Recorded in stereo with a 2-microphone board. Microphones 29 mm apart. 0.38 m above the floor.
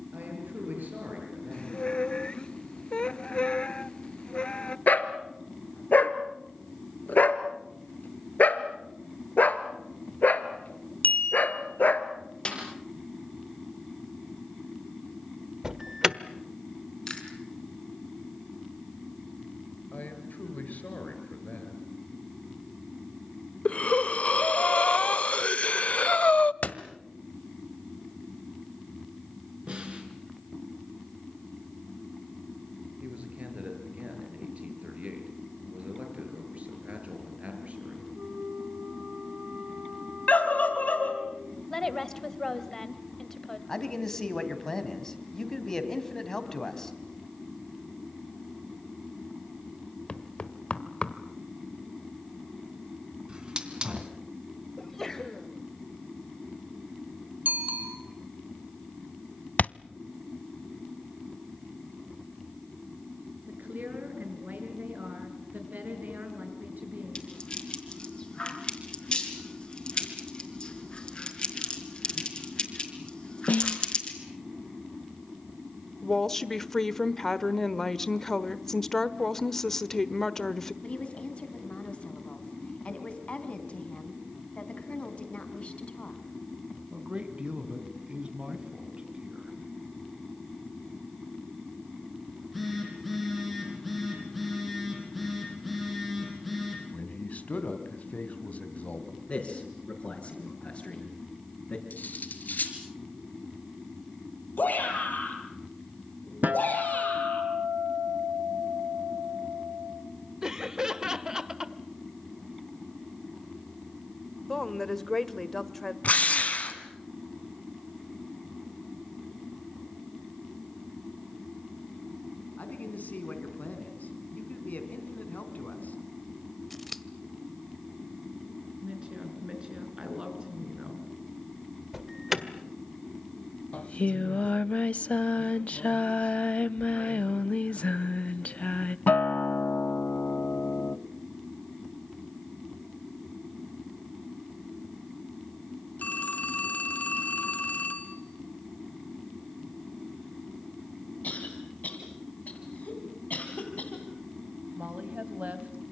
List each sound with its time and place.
0.1 s a man speaking: 75° right (ahead or behind), 8 m
1.5 s a squeak: 40° left (ahead or behind), 0.7 m
4.9 s a dog barking: 70° left (ahead or behind), 1.5 m
11.0 s a clink: 60° left (ahead or behind), 2.5 m
12.4 s a snare drum: 35° left (ahead or behind), 5 m
15.6 s an alarm: 25° right (ahead or behind), 1.0 m
17.1 s chewing: 25° left (ahead or behind), 5 m
19.9 s a man speaking: 65° left (ahead or behind), 6 m
23.6 s breathing: 45° left (ahead or behind), 0.6 m
26.6 s a door slam: 55° left (ahead or behind), 1.6 m
29.7 s a snare drum: 45° right (ahead or behind), 5 m
33.0 s a man speaking: 50° right (ahead or behind), 6.5 m
38.1 s a flute: 80° right, 8 m
40.3 s a scream: 60° left (ahead or behind), 3 m
41.7 s a woman speaking: 15° left (ahead or behind), 2.5 m
43.7 s a man speaking: 15° left (ahead or behind), 3 m
50.1 s knocking: 35° left (ahead or behind), 1.5 m
53.3 s a hiss: 35° right (ahead or behind), 2.5 m
54.8 s a sneeze: 10° left (ahead or behind), 1.8 m
57.5 s a bicycle bell: 80° right, 3 m
59.6 s a thud: 60° left (ahead or behind), 0.6 m
63.5 s a woman speaking: 80° right, 6 m
67.2 s a rattle: 30° left (ahead or behind), 4.5 m
73.5 s a snare drum: 60° left (ahead or behind), 2.5 m
76.0 s a woman speaking: 15° left (ahead or behind), 1.1 m
80.8 s a woman speaking: 40° left (ahead or behind), 3.5 m
86.9 s a man speaking: 35° right (ahead or behind), 3 m
92.3 s a phone buzzing: centre (ahead or behind), 8.5 m
96.9 s a man speaking: 55° left (ahead or behind), 2.5 m
99.3 s a man speaking: 45° left (ahead or behind), 4.5 m
101.9 s cutlery clinking: 80° left, 4.5 m
104.6 s a shout: 75° left (ahead or behind), 8.5 m
106.4 s a guitar: 80° right, 2.0 m
110.4 s laughter: 25° right (ahead or behind), 1.1 m
114.5 s a woman speaking: 10° left (ahead or behind), 1.3 m
116.0 s a drill: 55° left (ahead or behind), 2.5 m
122.6 s a man speaking: 70° left (ahead or behind), 3.5 m
126.7 s scissors: 5° left (ahead or behind), 1.0 m
128.8 s a woman speaking: 30° right (ahead or behind), 4.5 m
131.9 s an alarm: 10° right (ahead or behind), 1.8 m
133.7 s singing: 50° left (ahead or behind), 0.5 m
139.1 s a guitar: 70° left (ahead or behind), 0.7 m
146.0 s a phone ringing: 65° left (ahead or behind), 3 m
151.2 s a cough: 65° left (ahead or behind), 2.5 m
154.8 s a woman speaking: 65° right (ahead or behind), 2.5 m